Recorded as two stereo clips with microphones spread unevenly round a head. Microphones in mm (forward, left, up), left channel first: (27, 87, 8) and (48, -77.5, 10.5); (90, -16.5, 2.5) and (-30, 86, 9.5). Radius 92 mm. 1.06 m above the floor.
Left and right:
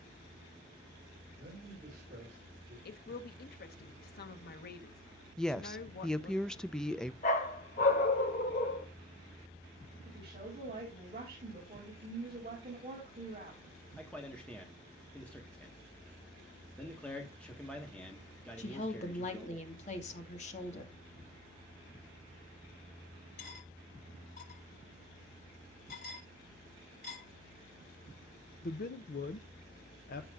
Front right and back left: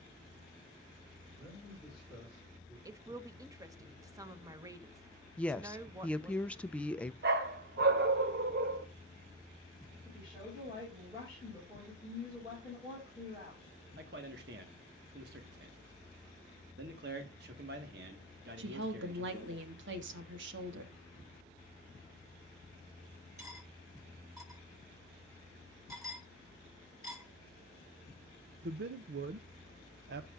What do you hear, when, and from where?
1.3 s a man speaking: 130° right, 4 m; by 2.8 s 135° right, 5 m
2.9 s a woman speaking: 70° left, 1.3 m
5.4 s a woman speaking: 20° left, 0.5 m
7.2 s a dog barking: 145° left, 1.3 m
10.1 s a woman speaking: 145° right, 6.5 m
14.0 s a man speaking: straight behind, 1.6 m
18.6 s a woman speaking: 150° left, 1.8 m
23.4 s cutlery clinking: 70° left, 5 m
28.6 s a man speaking: 135° left, 0.6 m